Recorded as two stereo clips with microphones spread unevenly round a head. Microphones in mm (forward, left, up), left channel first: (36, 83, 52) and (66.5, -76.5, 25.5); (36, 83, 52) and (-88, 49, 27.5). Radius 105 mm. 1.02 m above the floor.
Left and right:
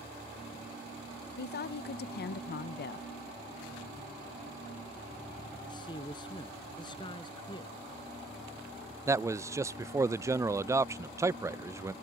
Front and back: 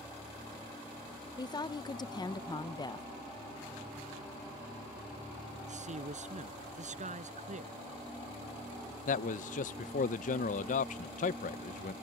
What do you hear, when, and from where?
1.4 s a woman speaking: 80° left
5.6 s a man speaking: 170° left
9.1 s a man speaking: 10° right